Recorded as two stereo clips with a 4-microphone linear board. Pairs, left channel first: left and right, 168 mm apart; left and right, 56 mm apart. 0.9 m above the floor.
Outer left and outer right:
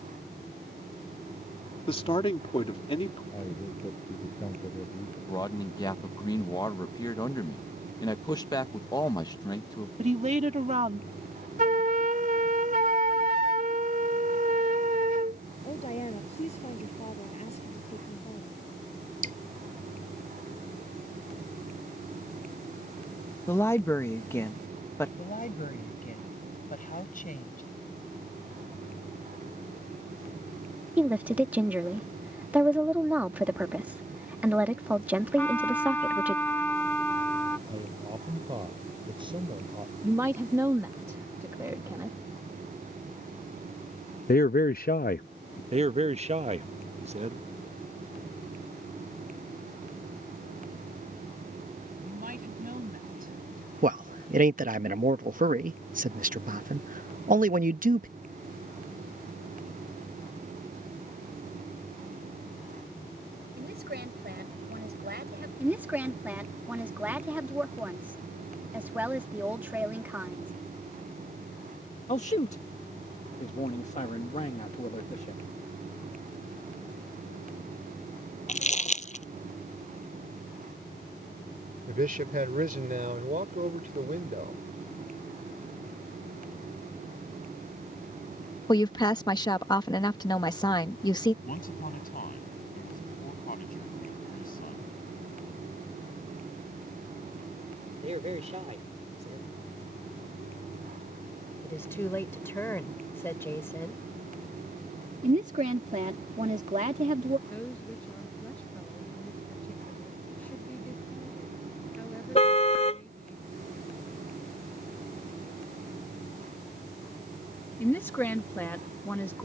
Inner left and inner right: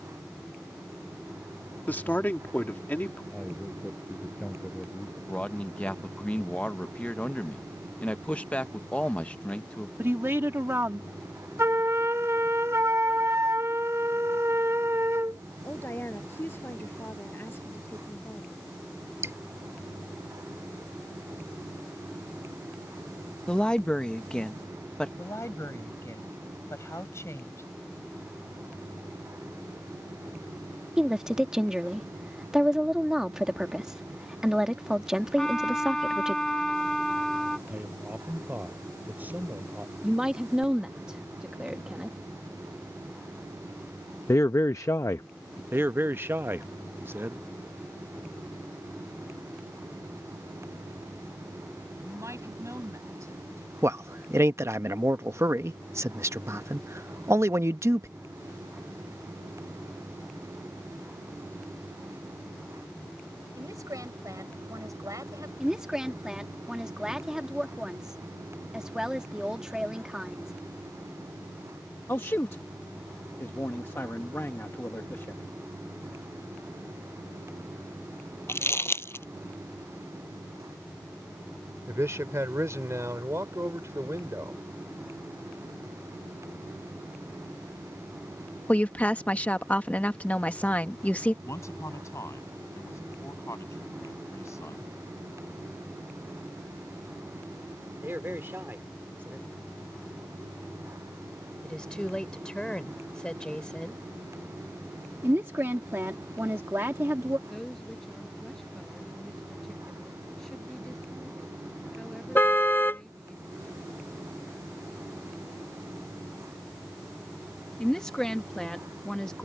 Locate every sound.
1.9 s a man speaking: 35° left (ahead or behind)
3.3 s a man speaking: 20° left (ahead or behind)
5.2 s a man speaking: 25° left (ahead or behind)
10.0 s a woman speaking: 45° right (ahead or behind)
11.6 s a flute: 55° right (ahead or behind)
15.7 s a woman speaking: 40° left (ahead or behind)
19.2 s dripping: 50° right (ahead or behind)
23.5 s a woman speaking: 15° left (ahead or behind)
25.2 s a woman speaking: 55° left (ahead or behind)
31.0 s a woman speaking: 10° right (ahead or behind)
35.4 s a trumpet: 10° left (ahead or behind)
37.7 s a man speaking: 30° right (ahead or behind)
40.0 s a woman speaking: 15° right (ahead or behind)
44.3 s a man speaking: 65° left (ahead or behind)
45.7 s a man speaking: 40° right (ahead or behind)
52.0 s a woman speaking: 60° right (ahead or behind)
53.8 s a man speaking: 55° right (ahead or behind)
63.5 s a woman speaking: 80° right
65.6 s a woman speaking: 10° right (ahead or behind)
72.1 s a man speaking: 45° left (ahead or behind)
78.5 s crumpling: 45° left (ahead or behind)
81.9 s a man speaking: 55° right (ahead or behind)
88.7 s a woman speaking: 25° left (ahead or behind)
91.4 s a man speaking: 60° left (ahead or behind)
98.0 s a man speaking: 40° right (ahead or behind)
101.6 s a woman speaking: 15° left (ahead or behind)
105.2 s a woman speaking: 50° right (ahead or behind)
107.5 s a woman speaking: 10° left (ahead or behind)
112.3 s a car horn: 40° left (ahead or behind)
117.8 s a woman speaking: 10° left (ahead or behind)